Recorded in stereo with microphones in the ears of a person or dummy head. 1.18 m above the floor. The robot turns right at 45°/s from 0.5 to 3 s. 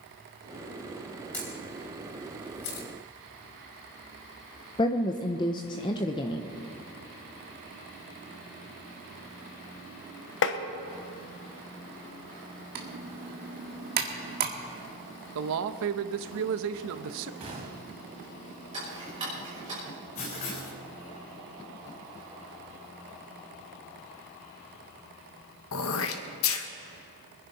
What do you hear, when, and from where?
1.3 s a camera shutter: 10° left (ahead or behind), 4 m; by 2.9 s 80° left, 4 m
4.8 s a woman speaking: 20° left (ahead or behind), 0.7 m
10.4 s tapping: 60° left (ahead or behind), 1.0 m
12.8 s typing on a keyboard: 45° right (ahead or behind), 1.6 m
15.3 s a man speaking: 70° right (ahead or behind), 0.9 m
17.4 s a gunshot: 30° right (ahead or behind), 2.5 m
18.7 s ticking: 25° right (ahead or behind), 6 m
20.1 s writing: 35° left (ahead or behind), 3.5 m
25.7 s throat clearing: 65° left (ahead or behind), 1.3 m